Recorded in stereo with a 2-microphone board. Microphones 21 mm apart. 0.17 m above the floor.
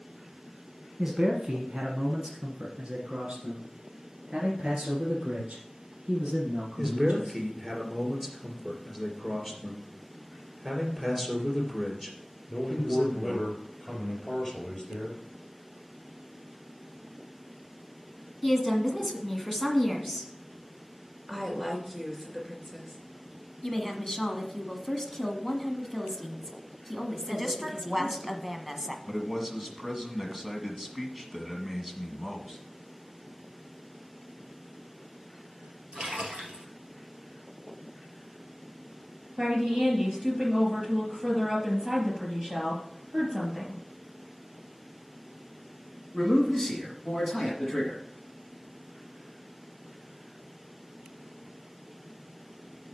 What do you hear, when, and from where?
1.0 s a man speaking: 35° right (ahead or behind), 1.2 m; by 7.4 s 55° right (ahead or behind), 4 m
6.8 s a man speaking: 15° right (ahead or behind), 3 m
12.5 s a man speaking: 20° left (ahead or behind), 4 m
18.4 s a woman speaking: centre (ahead or behind), 1.9 m
21.3 s a woman speaking: 10° right (ahead or behind), 3 m
23.6 s a woman speaking: 20° left (ahead or behind), 1.3 m
27.3 s a woman speaking: 15° right (ahead or behind), 1.0 m
29.1 s a man speaking: 15° right (ahead or behind), 1.6 m
35.9 s a splash: 60° right (ahead or behind), 2 m
39.4 s a woman speaking: 35° right (ahead or behind), 3.5 m
46.1 s a man speaking: 5° left (ahead or behind), 1.5 m